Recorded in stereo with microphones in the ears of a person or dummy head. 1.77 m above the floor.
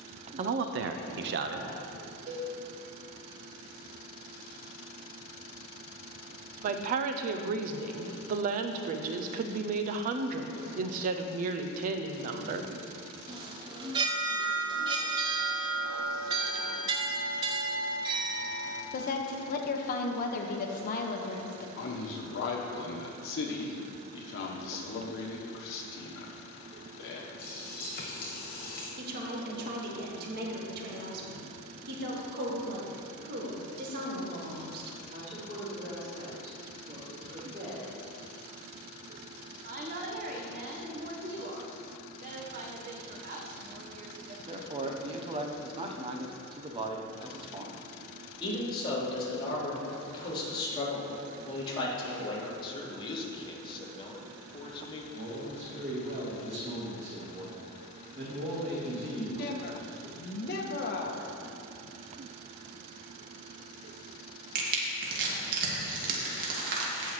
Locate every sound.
0.4 s a man speaking: 30° right (ahead or behind), 0.5 m; by 1.8 s 50° right (ahead or behind), 1.0 m
2.3 s a cowbell: 45° right (ahead or behind), 2.5 m
6.6 s a woman speaking: 50° right (ahead or behind), 0.5 m
13.3 s a chime: 25° right (ahead or behind), 1.0 m
18.9 s a woman speaking: 50° left (ahead or behind), 1.2 m
21.8 s a man speaking: 65° left (ahead or behind), 1.5 m
27.4 s a running tap: 45° left (ahead or behind), 1.5 m
29.0 s a woman speaking: 55° right (ahead or behind), 2.0 m
35.1 s a woman speaking: 50° right (ahead or behind), 3.5 m
39.6 s a woman speaking: 40° right (ahead or behind), 1.0 m
44.5 s a man speaking: 30° right (ahead or behind), 0.8 m
48.4 s a man speaking: 30° left (ahead or behind), 3.5 m
52.6 s a man speaking: 30° left (ahead or behind), 1.5 m
55.1 s a man speaking: 50° right (ahead or behind), 2.5 m
59.2 s a woman speaking: 60° left (ahead or behind), 1.5 m
64.5 s crushing: 55° right (ahead or behind), 2.0 m